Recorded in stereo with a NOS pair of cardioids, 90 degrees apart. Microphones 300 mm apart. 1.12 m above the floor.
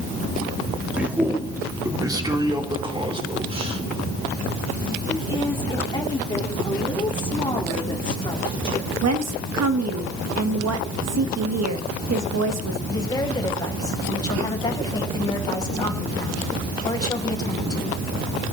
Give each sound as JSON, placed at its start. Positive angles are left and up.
{"t": 1.0, "sound": "a man speaking", "azimuth_deg": -5, "distance_m": 2.0}
{"t": 5.1, "sound": "a woman speaking", "azimuth_deg": 15, "distance_m": 3.5}
{"t": 9.0, "sound": "a woman speaking", "azimuth_deg": -60, "distance_m": 1.3}
{"t": 12.9, "sound": "a woman speaking", "azimuth_deg": 15, "distance_m": 6.0}